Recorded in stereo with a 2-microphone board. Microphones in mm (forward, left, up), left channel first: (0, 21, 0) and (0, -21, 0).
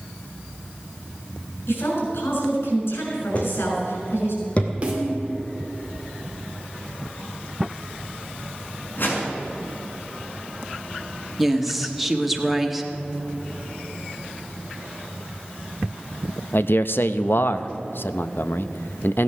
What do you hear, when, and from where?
1.7 s a woman speaking: 85° left, 6 m
3.3 s footsteps: 35° left (ahead or behind), 3 m
4.8 s a snare drum: 35° right (ahead or behind), 3 m
9.0 s a whoosh: 55° left (ahead or behind), 6 m
11.4 s a woman speaking: 5° right (ahead or behind), 1.4 m
16.5 s a man speaking: 65° left (ahead or behind), 0.6 m